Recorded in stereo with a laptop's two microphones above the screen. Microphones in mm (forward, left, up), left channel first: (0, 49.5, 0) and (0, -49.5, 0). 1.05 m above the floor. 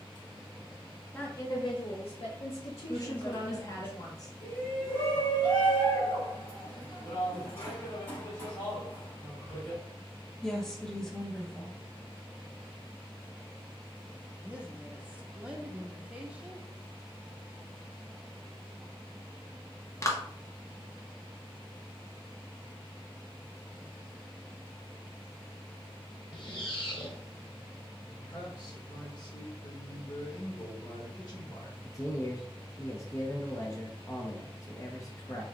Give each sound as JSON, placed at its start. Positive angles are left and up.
{"t": 1.1, "sound": "a woman speaking", "side_deg": 15, "distance_m": 0.7}
{"t": 2.9, "sound": "a woman speaking", "side_deg": 40, "distance_m": 1.2}
{"t": 4.4, "sound": "a shout", "side_deg": 40, "distance_m": 1.8}
{"t": 10.4, "sound": "a woman speaking", "side_deg": 5, "distance_m": 0.9}
{"t": 14.4, "sound": "a woman speaking", "side_deg": -15, "distance_m": 0.7}
{"t": 20.0, "sound": "a clap", "side_deg": 30, "distance_m": 0.7}
{"t": 26.3, "sound": "a squeak", "side_deg": 55, "distance_m": 1.3}
{"t": 28.2, "sound": "a man speaking", "side_deg": 50, "distance_m": 1.7}
{"t": 31.9, "sound": "a man speaking", "side_deg": 35, "distance_m": 0.8}